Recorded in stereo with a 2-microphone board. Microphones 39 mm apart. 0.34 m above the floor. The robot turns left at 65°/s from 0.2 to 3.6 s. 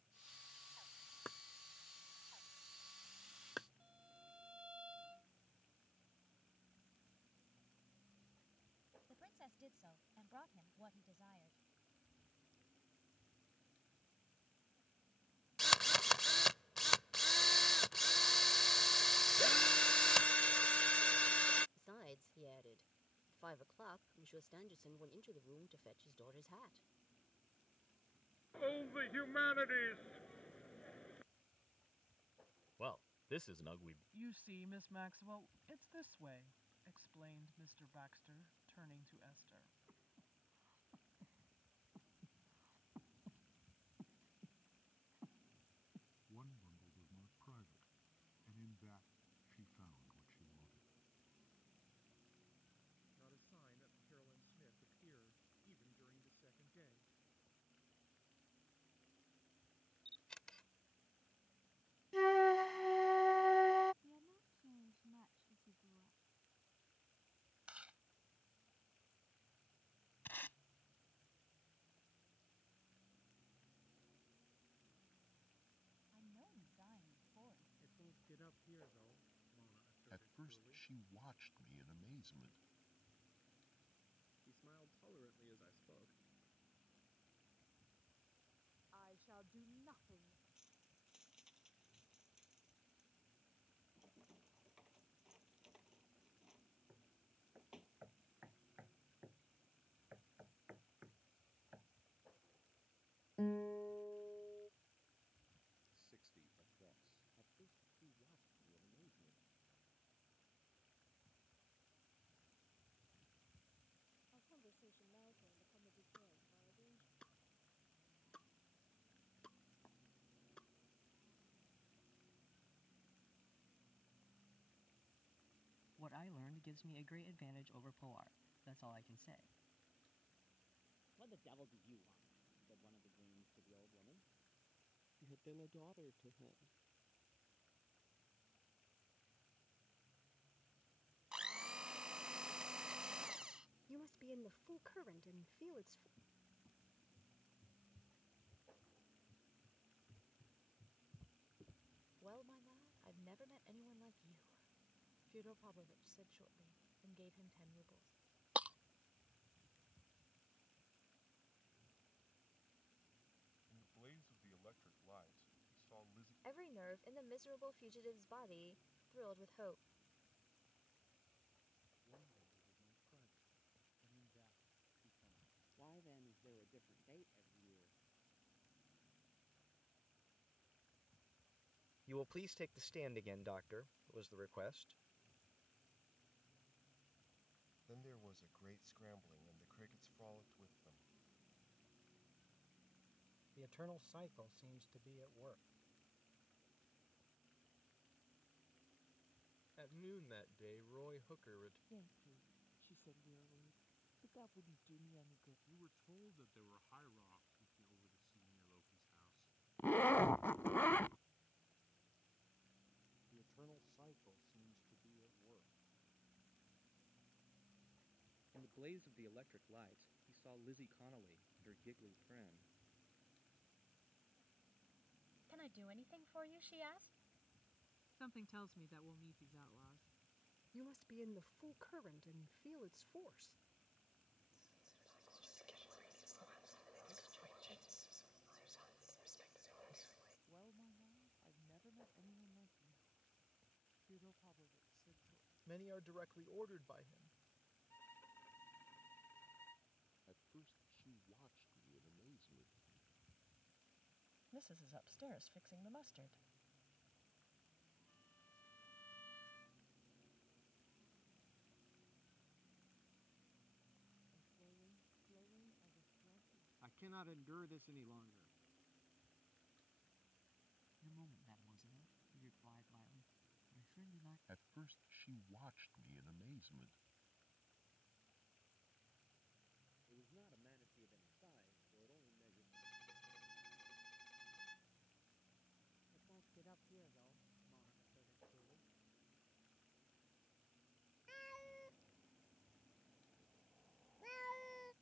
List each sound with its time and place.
1.2 s chopping: 25° left (ahead or behind); by 3.7 s centre (ahead or behind)
3.8 s a violin: 25° right (ahead or behind)
9.1 s a woman speaking: 25° right (ahead or behind)
15.6 s a drill: 10° left (ahead or behind)
19.4 s a drill: 35° left (ahead or behind)
21.8 s a woman speaking: 15° left (ahead or behind)
28.5 s a shout: 20° left (ahead or behind)
32.8 s a man speaking: 20° left (ahead or behind)
34.1 s a woman speaking: 50° right (ahead or behind)
39.9 s breathing: 75° right (ahead or behind)
46.3 s a man speaking: 20° left (ahead or behind)
53.2 s a man speaking: 55° left (ahead or behind)
60.0 s a camera shutter: 20° left (ahead or behind)
62.1 s a flute: centre (ahead or behind)
64.0 s a woman speaking: 25° right (ahead or behind)
67.7 s chewing: 35° right (ahead or behind)
70.2 s tape being pulled: 65° left (ahead or behind)
76.1 s a woman speaking: 60° right (ahead or behind)
77.8 s a man speaking: 75° left (ahead or behind)
80.1 s a man speaking: 15° left (ahead or behind)
84.5 s a man speaking: 40° left (ahead or behind)
88.9 s a woman speaking: 45° right (ahead or behind)
90.6 s keys jangling: 15° right (ahead or behind)
96.9 s knocking: 45° right (ahead or behind)
103.4 s a guitar: 25° left (ahead or behind)
105.9 s a man speaking: 20° right (ahead or behind)
107.4 s a man speaking: 65° left (ahead or behind)
114.3 s a woman speaking: 75° left (ahead or behind)
116.1 s a pop: 25° left (ahead or behind)
119.8 s tapping: 80° left
126.0 s a man speaking: 35° left (ahead or behind)
131.2 s a man speaking: 35° left (ahead or behind)
135.2 s a woman speaking: 5° right (ahead or behind)
141.3 s a blender: 20° right (ahead or behind)
143.9 s a woman speaking: 15° left (ahead or behind)
146.2 s a cupboard door: 10° left (ahead or behind)
152.2 s a woman speaking: 25° right (ahead or behind)
158.6 s breaking glass: 35° right (ahead or behind)
163.7 s a man speaking: 45° left (ahead or behind)
166.4 s a woman speaking: 15° left (ahead or behind)
172.0 s a man speaking: 15° right (ahead or behind)
175.8 s a woman speaking: 55° left (ahead or behind)
182.1 s a man speaking: 20° right (ahead or behind)
187.9 s a man speaking: 10° left (ahead or behind)
193.6 s a man speaking: 30° right (ahead or behind)
199.8 s a man speaking: 25° left (ahead or behind)
201.9 s a woman speaking: 65° left (ahead or behind)
205.7 s a man speaking: 5° left (ahead or behind)
209.8 s a zipper: 70° left (ahead or behind)
213.3 s a man speaking: centre (ahead or behind)
218.5 s a man speaking: 45° right (ahead or behind)
225.5 s a woman speaking: 45° right (ahead or behind)
228.2 s a woman speaking: 20° left (ahead or behind)
230.7 s a woman speaking: centre (ahead or behind)
234.5 s whispering: 20° right (ahead or behind)
240.5 s a woman speaking: 10° left (ahead or behind)
245.7 s a man speaking: 5° left (ahead or behind)
247.9 s a violin: 90° left
250.3 s a man speaking: 35° left (ahead or behind)
254.5 s a woman speaking: 30° right (ahead or behind)
258.1 s a violin: 65° left (ahead or behind)
264.3 s a woman speaking: 35° left (ahead or behind)
266.8 s a man speaking: 60° right (ahead or behind)
271.0 s a woman speaking: 15° right (ahead or behind)
274.5 s a man speaking: 55° right (ahead or behind)
280.1 s a man speaking: 25° right (ahead or behind)
282.7 s a violin: 10° left (ahead or behind)
286.1 s a man speaking: 75° left (ahead or behind)
291.3 s a cat meowing: 5° left (ahead or behind)